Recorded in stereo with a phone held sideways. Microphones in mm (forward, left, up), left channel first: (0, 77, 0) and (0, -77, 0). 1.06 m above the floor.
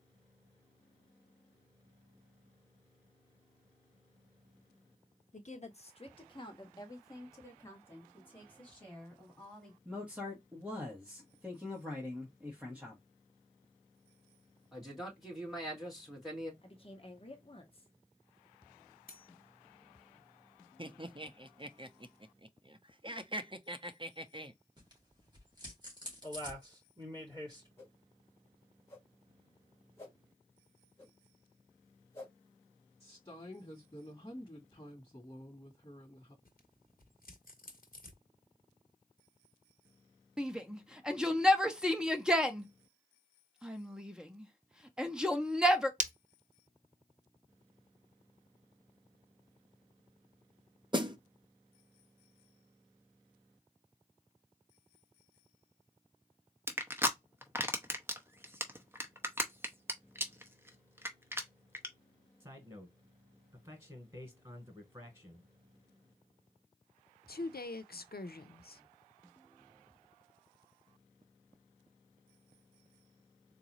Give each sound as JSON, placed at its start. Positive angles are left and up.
{"t": 5.3, "sound": "a woman speaking", "side_deg": 55, "distance_m": 1.1}
{"t": 9.8, "sound": "a man speaking", "side_deg": -10, "distance_m": 1.2}
{"t": 14.7, "sound": "a man speaking", "side_deg": 0, "distance_m": 2.5}
{"t": 16.6, "sound": "a woman speaking", "side_deg": 35, "distance_m": 1.0}
{"t": 19.1, "sound": "cutlery clinking", "side_deg": 70, "distance_m": 0.9}
{"t": 20.8, "sound": "laughter", "side_deg": -35, "distance_m": 0.5}
{"t": 24.8, "sound": "tearing paper", "side_deg": -30, "distance_m": 1.8}
{"t": 26.2, "sound": "a man speaking", "side_deg": -30, "distance_m": 3.0}
{"t": 27.8, "sound": "a whoosh", "side_deg": 15, "distance_m": 1.8}
{"t": 33.0, "sound": "a woman speaking", "side_deg": 20, "distance_m": 2.0}
{"t": 36.5, "sound": "tearing paper", "side_deg": 70, "distance_m": 1.1}
{"t": 40.4, "sound": "a shout", "side_deg": -5, "distance_m": 0.7}
{"t": 46.0, "sound": "breaking glass", "side_deg": -50, "distance_m": 0.6}
{"t": 50.9, "sound": "a snare drum", "side_deg": -30, "distance_m": 0.5}
{"t": 56.7, "sound": "crushing", "side_deg": -15, "distance_m": 0.8}
{"t": 62.4, "sound": "a man speaking", "side_deg": -30, "distance_m": 1.1}
{"t": 67.3, "sound": "a woman speaking", "side_deg": 80, "distance_m": 0.5}